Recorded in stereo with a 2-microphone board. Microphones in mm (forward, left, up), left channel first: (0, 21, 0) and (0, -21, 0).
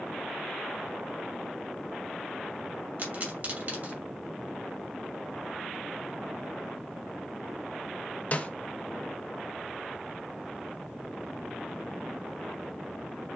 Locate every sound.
3.0 s a pop: 45° right (ahead or behind), 2.5 m
8.3 s a snare drum: 35° left (ahead or behind), 0.7 m